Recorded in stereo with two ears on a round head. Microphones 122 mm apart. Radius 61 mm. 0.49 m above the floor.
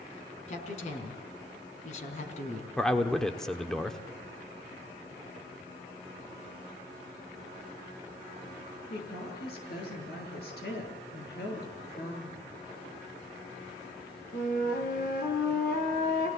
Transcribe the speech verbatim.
Chapter ten. We shall have to meet. Or I would wit it, said the dwarf. He caught his cousin by his tail and held him firmly.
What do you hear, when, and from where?
0.5 s a woman speaking: 55° left (ahead or behind), 4.5 m
2.8 s a man speaking: 5° left (ahead or behind), 1.5 m
8.9 s a woman speaking: 80° left, 9 m
14.3 s a flute: 75° left (ahead or behind), 5 m